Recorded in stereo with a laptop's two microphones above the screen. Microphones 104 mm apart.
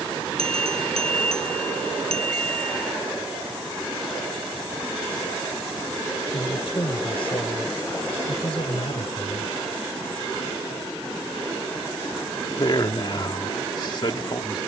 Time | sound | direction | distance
0.4 | a bell | 70° right (ahead or behind) | ?
6.3 | a man speaking | 65° left (ahead or behind) | ?
12.6 | a man speaking | 45° left (ahead or behind) | ?